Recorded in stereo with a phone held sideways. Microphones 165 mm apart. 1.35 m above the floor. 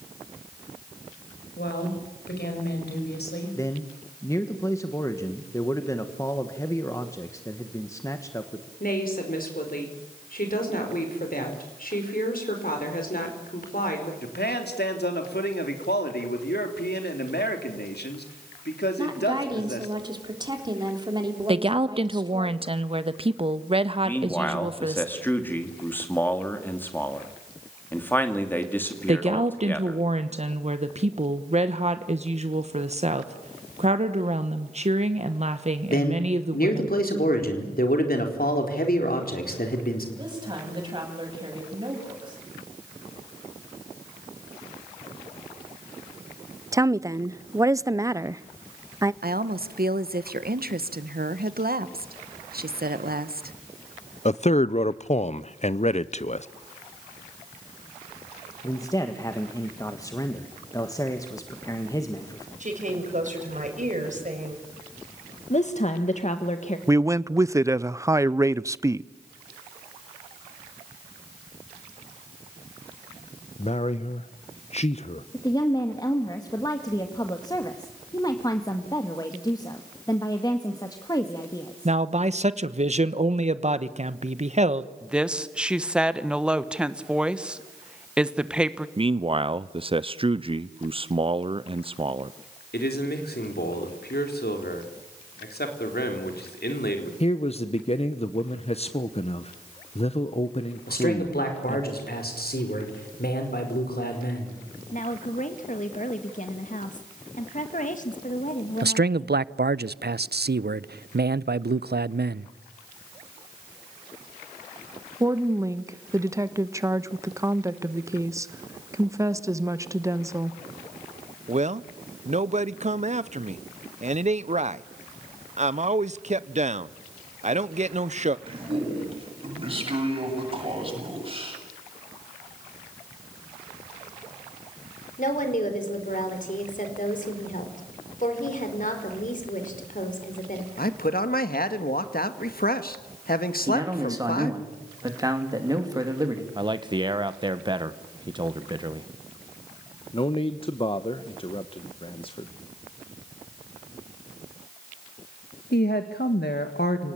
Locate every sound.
1.6 s a woman speaking: 90° left, 5.5 m
3.5 s a man speaking: 20° left (ahead or behind), 1.7 m
8.8 s a woman speaking: 60° left (ahead or behind), 5 m
14.2 s a man speaking: 85° left, 3.5 m
19.0 s a woman speaking: 25° right (ahead or behind), 3.5 m
21.5 s a woman speaking: 35° right (ahead or behind), 1.1 m
24.1 s a man speaking: 10° left (ahead or behind), 2.5 m
29.1 s a woman speaking: 40° right (ahead or behind), 1.2 m
35.9 s a man speaking: 65° left (ahead or behind), 4 m
40.1 s a woman speaking: 25° right (ahead or behind), 10 m
46.7 s a woman speaking: 20° right (ahead or behind), 0.5 m
49.2 s a woman speaking: 65° right (ahead or behind), 1.3 m
54.2 s a man speaking: 45° left (ahead or behind), 0.7 m
58.6 s a man speaking: 20° left (ahead or behind), 1.6 m
62.6 s a woman speaking: 50° right (ahead or behind), 6 m
65.5 s a woman speaking: 45° left (ahead or behind), 1.4 m
66.9 s a man speaking: 20° right (ahead or behind), 0.5 m
73.6 s a man speaking: 40° left (ahead or behind), 0.7 m
75.3 s a woman speaking: 25° left (ahead or behind), 1.6 m
81.8 s a man speaking: 45° right (ahead or behind), 1.1 m
85.0 s a woman speaking: 5° right (ahead or behind), 1.2 m
89.0 s a man speaking: 35° right (ahead or behind), 0.5 m
92.7 s a man speaking: 75° left (ahead or behind), 3.5 m
97.2 s a man speaking: 40° left (ahead or behind), 1.0 m
100.9 s a man speaking: 70° left (ahead or behind), 5.5 m
104.9 s a woman speaking: 50° left (ahead or behind), 2 m
108.8 s a man speaking: 80° right, 0.6 m
115.2 s a woman speaking: 20° right (ahead or behind), 1.2 m
121.5 s a man speaking: 45° right (ahead or behind), 0.7 m
128.5 s a man speaking: 35° right (ahead or behind), 8 m
135.2 s a woman speaking: 50° left (ahead or behind), 4.5 m
140.8 s a man speaking: 65° left (ahead or behind), 1.5 m
143.7 s a man speaking: 20° right (ahead or behind), 3 m
146.6 s a man speaking: 30° right (ahead or behind), 1.1 m
150.1 s a man speaking: 35° left (ahead or behind), 0.8 m
155.7 s a woman speaking: 75° left (ahead or behind), 1.7 m